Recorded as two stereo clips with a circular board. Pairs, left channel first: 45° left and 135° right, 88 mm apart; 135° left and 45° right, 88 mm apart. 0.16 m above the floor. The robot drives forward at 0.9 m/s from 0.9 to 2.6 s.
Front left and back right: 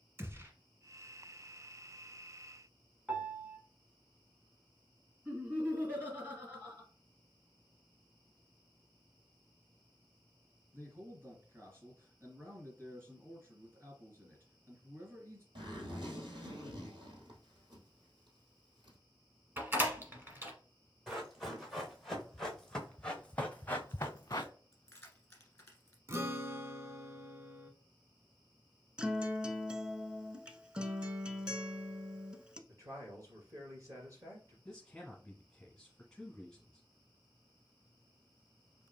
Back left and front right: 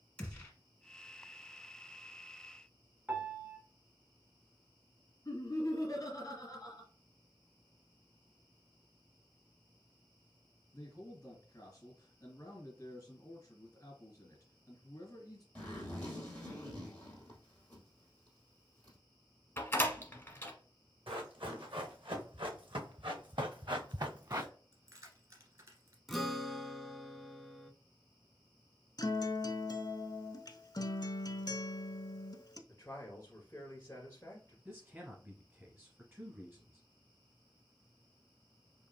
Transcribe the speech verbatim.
They hold that castle, and round it there is an orchard with apples in it, and whoever eats... The trials were fairly satisfactory. This cannot be the case for two reasons.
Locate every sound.
0.2 s a gunshot: 160° right, 1.2 m
3.1 s a piano: 85° right, 1.1 m
5.2 s laughter: 165° left, 2 m
10.7 s a man speaking: 175° left, 2.5 m
15.6 s a zipper: 155° right, 2.5 m
19.6 s a door slam: straight behind, 1.1 m
21.1 s running footsteps: 50° right, 2 m; by 24.5 s 5° left, 0.8 m
24.7 s keys jangling: 15° right, 1.5 m
26.1 s a guitar: 140° right, 0.5 m
29.0 s a guitar: 150° left, 0.5 m
32.7 s a man speaking: 165° right, 2 m
34.6 s a man speaking: 25° right, 1.1 m